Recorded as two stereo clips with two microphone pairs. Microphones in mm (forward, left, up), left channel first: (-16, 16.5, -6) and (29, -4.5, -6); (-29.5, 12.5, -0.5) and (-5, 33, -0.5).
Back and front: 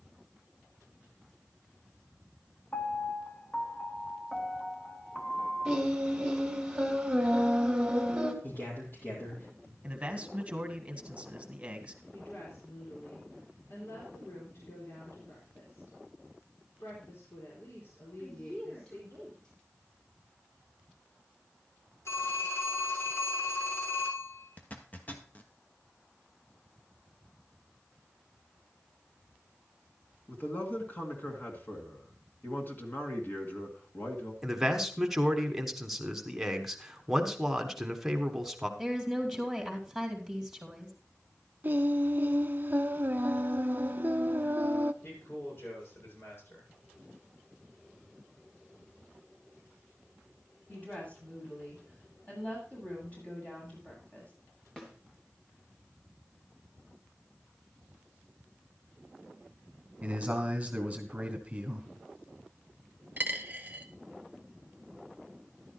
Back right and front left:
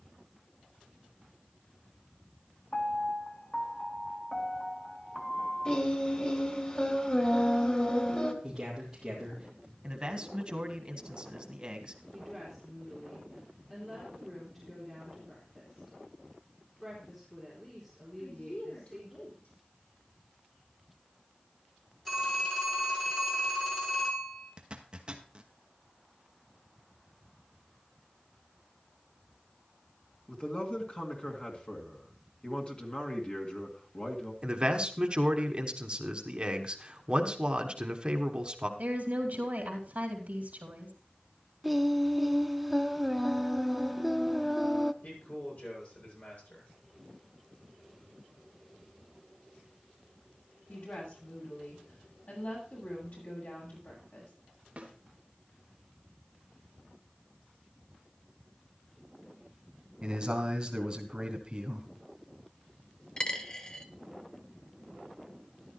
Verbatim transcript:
He gathered together. In the vast majority of instances, the eggs. He dressed moodily and left the room to go down to breakfast. Breakfast would at least alleviate his sleep. With the love that Connachar had for her, he wanted to marry Deirdre right up. In the vast majority of instances, the eggs, once lodged in a favorable spot. There is no joy outside of these joys. Keep cool, Joe, said his master. He dressed moodily and left the room to go down to breakfast. In his eyes there was a great appeal.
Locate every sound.
2.7 s a piano: 175° right, 1.5 m
5.7 s singing: 100° right, 2.0 m
8.4 s a man speaking: 120° left, 5 m
9.8 s a man speaking: 20° left, 1.5 m
12.1 s a woman speaking: 130° left, 4 m
18.2 s a woman speaking: 130° right, 4.5 m
22.1 s a phone ringing: 140° left, 7.5 m
24.6 s a zipper: 95° left, 1.2 m
30.3 s a man speaking: straight behind, 2 m
34.4 s a man speaking: 55° left, 1.3 m
38.8 s a woman speaking: 65° left, 3.5 m
41.6 s singing: 45° right, 0.5 m
45.0 s a man speaking: 170° right, 7.5 m
50.7 s a woman speaking: 145° right, 8.5 m
54.8 s a snare drum: 80° left, 2.5 m
60.0 s a man speaking: 15° left, 1.3 m
63.2 s a dropped coin: 80° right, 1.0 m